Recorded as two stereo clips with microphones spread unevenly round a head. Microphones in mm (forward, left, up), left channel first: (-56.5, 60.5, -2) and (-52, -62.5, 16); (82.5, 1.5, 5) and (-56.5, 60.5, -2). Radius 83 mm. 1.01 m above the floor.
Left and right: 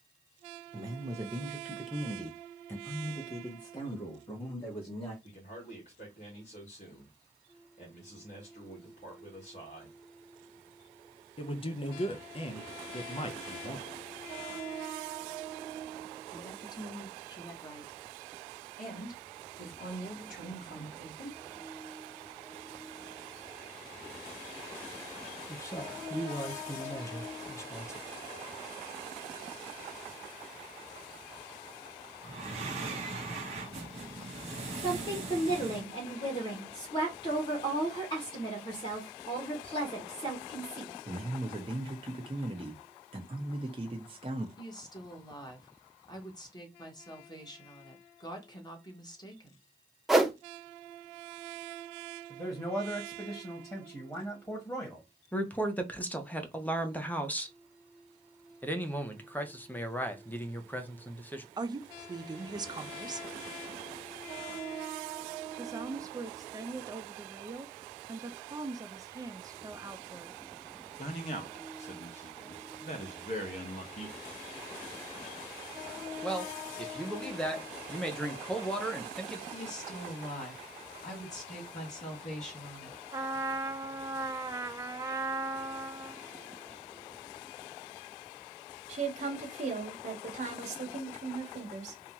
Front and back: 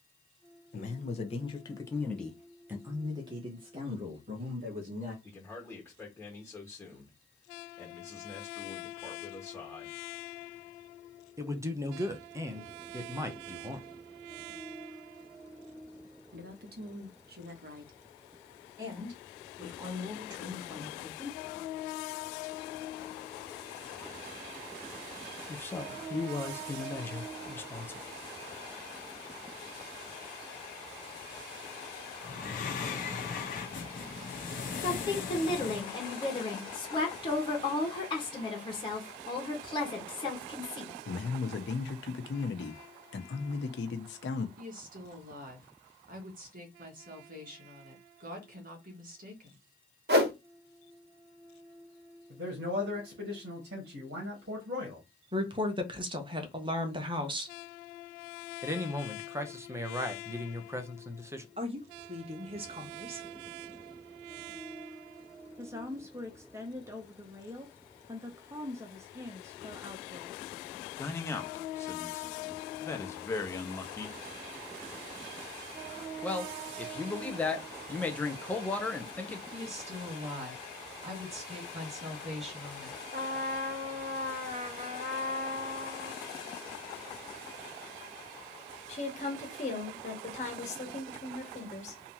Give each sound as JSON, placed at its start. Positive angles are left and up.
{"t": 0.7, "sound": "a man speaking", "azimuth_deg": -25, "distance_m": 1.1}
{"t": 5.2, "sound": "a man speaking", "azimuth_deg": 60, "distance_m": 1.5}
{"t": 11.4, "sound": "a man speaking", "azimuth_deg": 95, "distance_m": 0.6}
{"t": 16.3, "sound": "a woman speaking", "azimuth_deg": 145, "distance_m": 1.0}
{"t": 18.8, "sound": "a woman speaking", "azimuth_deg": 85, "distance_m": 2.5}
{"t": 25.5, "sound": "a man speaking", "azimuth_deg": 50, "distance_m": 0.7}
{"t": 32.2, "sound": "breathing", "azimuth_deg": -50, "distance_m": 0.9}
{"t": 34.8, "sound": "a woman speaking", "azimuth_deg": 35, "distance_m": 1.4}
{"t": 41.0, "sound": "a man speaking", "azimuth_deg": -25, "distance_m": 0.9}
{"t": 44.6, "sound": "a woman speaking", "azimuth_deg": 140, "distance_m": 1.5}
{"t": 50.1, "sound": "a whoosh", "azimuth_deg": 180, "distance_m": 0.8}
{"t": 52.3, "sound": "a man speaking", "azimuth_deg": 160, "distance_m": 1.5}
{"t": 55.3, "sound": "a woman speaking", "azimuth_deg": 145, "distance_m": 0.8}
{"t": 58.6, "sound": "a man speaking", "azimuth_deg": 120, "distance_m": 0.6}
{"t": 61.6, "sound": "a woman speaking", "azimuth_deg": -145, "distance_m": 0.7}
{"t": 65.6, "sound": "a woman speaking", "azimuth_deg": -145, "distance_m": 0.6}
{"t": 71.0, "sound": "a man speaking", "azimuth_deg": 50, "distance_m": 0.9}
{"t": 76.2, "sound": "a man speaking", "azimuth_deg": 45, "distance_m": 0.7}
{"t": 79.5, "sound": "a woman speaking", "azimuth_deg": 110, "distance_m": 2.0}
{"t": 83.1, "sound": "a trumpet", "azimuth_deg": -150, "distance_m": 0.6}
{"t": 88.9, "sound": "a woman speaking", "azimuth_deg": -65, "distance_m": 1.2}